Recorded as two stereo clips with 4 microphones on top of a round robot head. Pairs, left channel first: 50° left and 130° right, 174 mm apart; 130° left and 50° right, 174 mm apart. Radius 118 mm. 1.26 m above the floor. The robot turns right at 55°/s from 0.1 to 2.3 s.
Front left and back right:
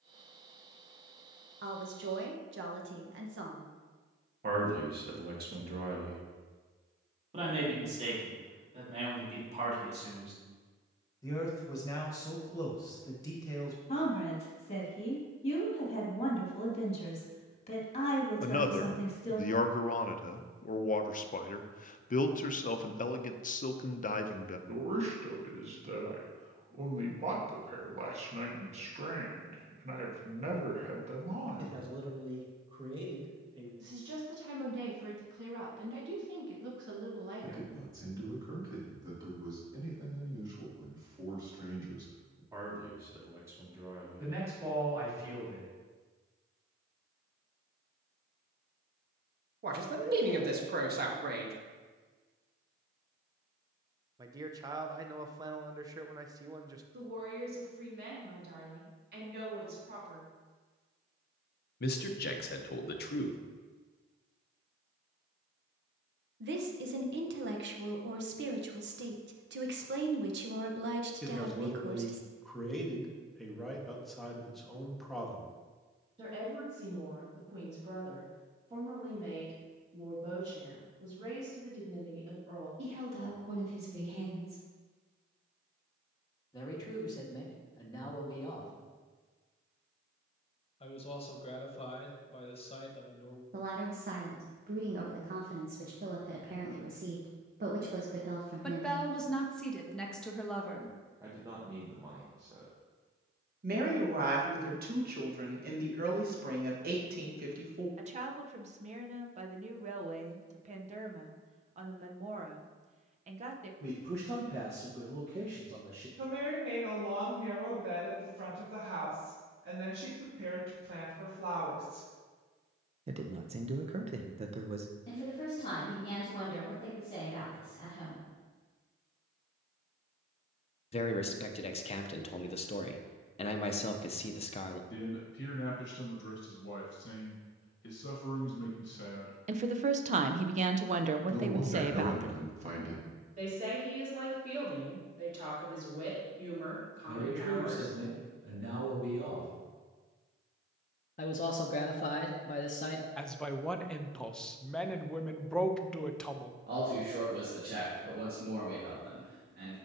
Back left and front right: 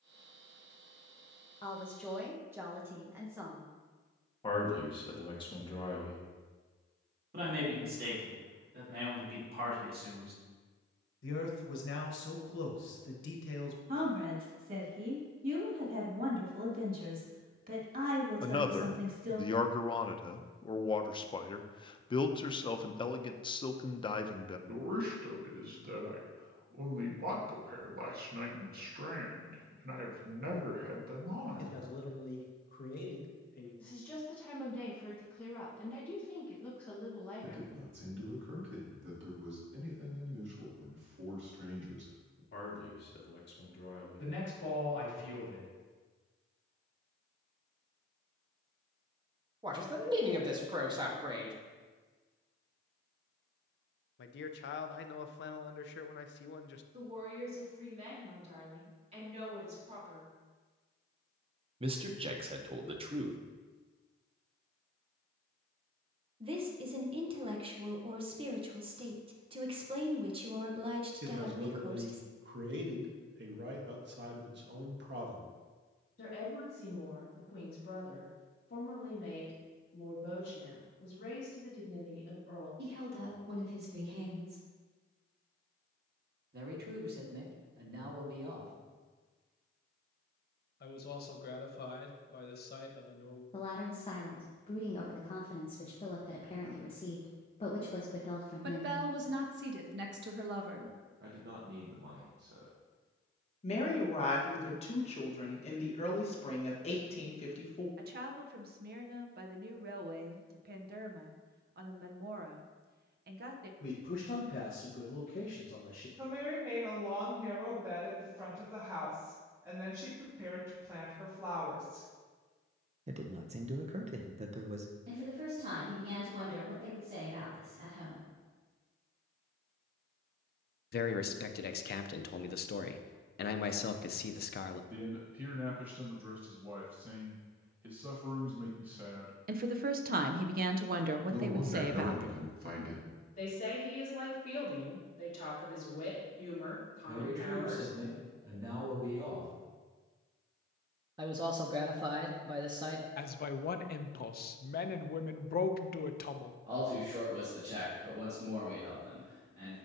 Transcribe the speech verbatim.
All was joy, jollity, and song. Hardly, said Lexman dryly. But I may be mistaken. That may only be the part he assumes. The Earth was now so close, the details. Comrades, said he, you have had wonderful adventures, but I will tell you Another, something still. the Argyroneta, or water spider, builds herself an elegant silken diving bell. The worst of it is that I only bought the pair last night in Strand, and I have never had them on. It has literally created a... This is just the time of day for it to clear up, and I do think it looks a little like... It did not seem to occur to him that there was anything unusual when four strangers... Hardly, said Lexman dryly. The next ball, I fielded it. What is the meaning of this gross outrage? My dear child, I know a flannel undershirt when I see one. Just the warriors of free men, my darling, and know what is proper. Mister Jenks had told the truth. This is an intellectual or spiritual state, to explain which you are obliged to have recourse. Created a right outside of its own province. Sir Edward Seymour, the Queen's brother, formerly made Lord Beauchamp, was raised to the dignity of Earl. He held up one of his big hands. Very true, said Mick, and now we'll be off. I was also gratified by the sight of the Nor- The latter was silent, brooding over the confidence which Philip had apparently received, but which was withheld from him. But Belle was not seated next to her lover. I do not need the money, sir. Mary arrived with her two children in the early spring of eighteen fifty-four. A travel from Smyrna by the new railway to Panderma on the Marmora, and got there. We pushed on past some good locations on the ship. So Mary made a long, narrow bed at the front of the house, and then she prepared to plant her flowers. It did not seem to occur to him that there was... And for the first time he began to wonder what they would say about this at home. Very respected ex-captain told me the story, and I myself could see the scarlet. Then Peter Napperson addressed his wife, saying, his sufferings make me sad. And for the first time he began to wonder what no they would say about them. Can find him. They say he is like Fielding. They talk of his wit, humor, comic powers. True, said Mick, and now we'll be off. I was also gratified by the sight of... As by one impulse, men and women broke into a tumult. All too short was the chat, but once more we held them, and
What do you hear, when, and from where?
1.6 s a woman speaking: 165° right, 1.2 m; by 3.7 s 125° right, 1.2 m
4.4 s a man speaking: 165° right, 1.5 m
7.3 s a man speaking: 80° right, 2 m
11.2 s a man speaking: 120° left, 1.3 m
13.9 s a woman speaking: 10° right, 2 m
18.4 s a man speaking: 75° left, 0.6 m
24.7 s a man speaking: 80° right, 1.5 m
31.6 s a man speaking: 165° left, 1.5 m
33.8 s a woman speaking: 145° right, 1.3 m
37.4 s a man speaking: 65° right, 2.5 m
42.5 s a man speaking: 155° left, 2 m
44.2 s a man speaking: 150° left, 3 m
49.6 s a man speaking: 110° right, 1.2 m
54.2 s a man speaking: 155° left, 0.6 m
56.9 s a woman speaking: 105° right, 2.5 m
61.8 s a man speaking: 15° left, 0.7 m
66.4 s a woman speaking: 110° right, 1.0 m
71.2 s a man speaking: 40° right, 1.4 m
76.2 s a woman speaking: 170° left, 2.5 m
82.8 s a woman speaking: 75° right, 2.5 m
86.5 s a man speaking: 20° right, 1.6 m
90.8 s a man speaking: 105° left, 1.1 m
93.5 s a woman speaking: 170° right, 1.0 m
98.6 s a woman speaking: 40° right, 1.2 m
101.2 s a man speaking: 60° right, 1.1 m
103.6 s a woman speaking: 170° right, 1.4 m
108.0 s a woman speaking: 80° right, 0.8 m
113.8 s a man speaking: 175° left, 1.2 m
116.2 s a woman speaking: 120° right, 1.7 m
123.1 s a man speaking: 90° right, 0.6 m
125.1 s a woman speaking: 10° right, 2.5 m
130.9 s a man speaking: 105° left, 0.6 m
134.9 s a man speaking: 15° left, 1.2 m
139.5 s a woman speaking: 85° right, 0.6 m
141.3 s a man speaking: 80° right, 1.7 m
143.4 s a woman speaking: straight behind, 3 m
147.1 s a man speaking: 120° right, 2 m
151.2 s a man speaking: 15° left, 0.7 m
153.2 s a man speaking: 135° left, 0.6 m
156.7 s a man speaking: 100° right, 1.8 m